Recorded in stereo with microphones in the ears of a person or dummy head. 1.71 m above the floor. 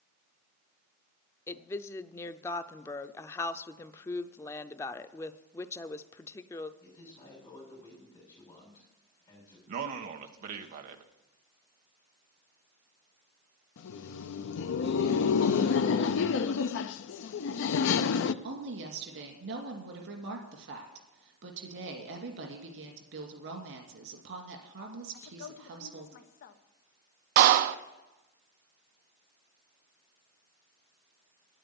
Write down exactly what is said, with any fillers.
It visited near Gothenburg, a house with improved land about it, with which I was particularly... No, no, no, non sbrighi pareva. Only yesterday, no one would have remarked the fact. But today, everybody began to build romances upon that harmless piece of household...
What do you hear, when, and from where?
1.5 s a woman speaking: 15° left (ahead or behind), 0.5 m
6.8 s a man speaking: 30° left (ahead or behind), 7 m
9.7 s a man speaking: 40° right (ahead or behind), 1.0 m
13.8 s laughter: 75° left (ahead or behind), 0.5 m
18.4 s a woman speaking: 75° right (ahead or behind), 2 m
25.1 s a woman speaking: 60° left (ahead or behind), 1.2 m
27.4 s a clap: 55° right (ahead or behind), 0.5 m